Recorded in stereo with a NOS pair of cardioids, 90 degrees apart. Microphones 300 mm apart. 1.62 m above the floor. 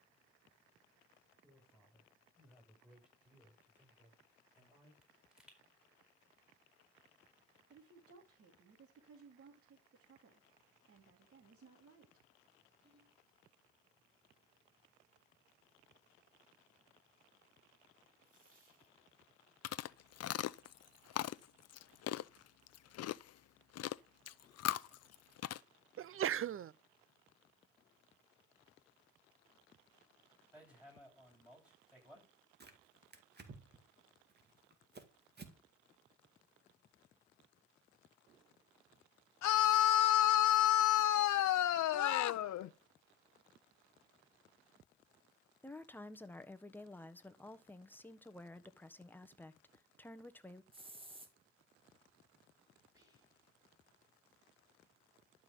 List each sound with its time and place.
1.4 s a man speaking: 5° left, 7.5 m; by 4.9 s 10° right, 7 m
5.0 s a pop: 5° right, 4.5 m
7.7 s a woman speaking: 50° right, 3 m
12.8 s a ringtone: 35° right, 5 m
18.2 s a dropped coin: 25° right, 7.5 m
19.6 s chewing: 55° left, 0.6 m
26.0 s a sneeze: 45° right, 0.6 m
30.5 s hammering: 5° right, 9.5 m
32.6 s tearing paper: 35° right, 2 m
39.4 s a scream: 65° left, 0.8 m
41.9 s a scream: 70° left, 0.9 m
45.6 s a woman speaking: 5° left, 1.2 m
50.7 s a hiss: 15° right, 2 m
53.0 s whispering: 10° right, 9 m